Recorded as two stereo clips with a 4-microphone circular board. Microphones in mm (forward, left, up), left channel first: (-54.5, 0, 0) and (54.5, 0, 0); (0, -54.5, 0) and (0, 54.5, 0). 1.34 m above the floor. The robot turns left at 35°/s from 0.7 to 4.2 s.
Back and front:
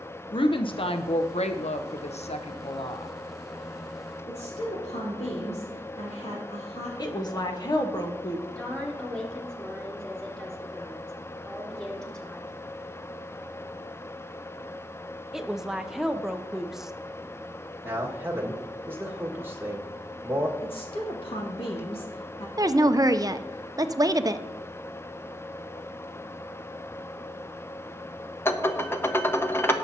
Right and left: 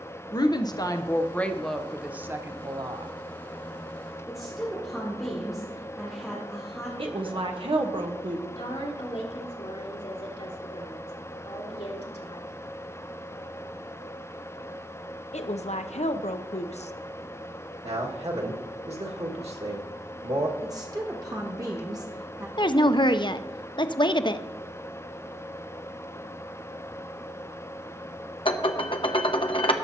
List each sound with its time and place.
0.3 s a woman speaking: 140° right, 0.7 m; by 3.1 s 130° left, 0.7 m
4.2 s a woman speaking: straight behind, 4 m
7.0 s a woman speaking: 130° left, 1.3 m
8.5 s a woman speaking: 100° right, 3 m
15.3 s a woman speaking: 85° right, 0.6 m
17.8 s a man speaking: 70° left, 1.8 m
20.6 s a woman speaking: 145° left, 2 m
22.6 s a woman speaking: 50° right, 0.5 m
28.4 s dishes clattering: 115° right, 0.7 m